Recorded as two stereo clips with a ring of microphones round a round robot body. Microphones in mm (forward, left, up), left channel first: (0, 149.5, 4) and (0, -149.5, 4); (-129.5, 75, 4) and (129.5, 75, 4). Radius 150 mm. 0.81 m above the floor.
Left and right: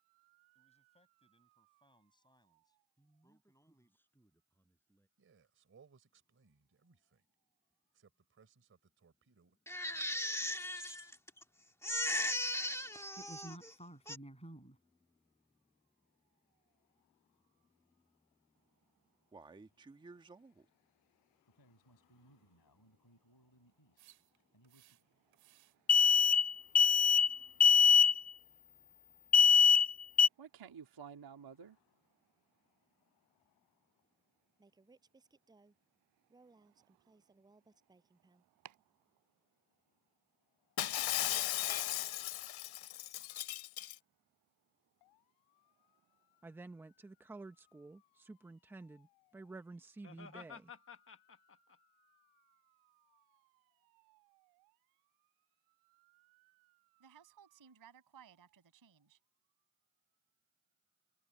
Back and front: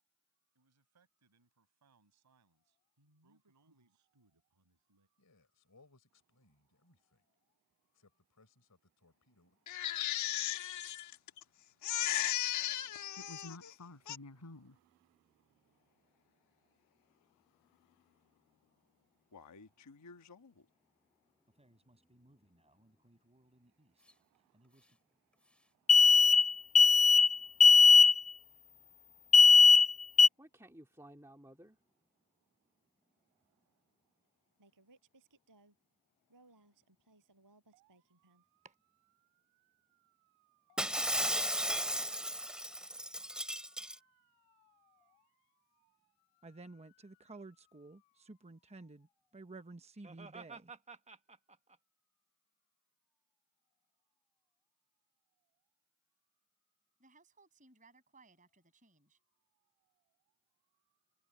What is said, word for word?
It was affected in profound silence, he broken only stood upon his leg. Yes, all was explained, everything, except the presence of the torpedo. It was not far from their home. Why, two years old? Affairs must be moving now in the great world in the east, and he was... Why can't you fly now, Mother? Make a rich biscuit dough, roll out and place on a well-buttered baking pan. I then went to the colored school, superintended by Reverend C V Bay. The household seemed rather quiet after the change.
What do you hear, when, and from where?
0.6 s a man speaking: 20° left; by 4.0 s 10° left
3.0 s a man speaking: 5° left
5.2 s a man speaking: 140° right
9.7 s a baby crying: 170° left
13.2 s a woman speaking: 160° left
19.3 s a man speaking: 165° right
21.5 s a man speaking: 65° left
24.0 s a splash: 95° right
25.9 s an alarm: 135° left
30.4 s a man speaking: 80° right
34.6 s a woman speaking: 15° right
38.6 s chopping: 65° right
40.8 s breaking glass: 85° left
46.4 s a woman speaking: 15° right
50.0 s laughter: 55° left
57.0 s a woman speaking: 65° right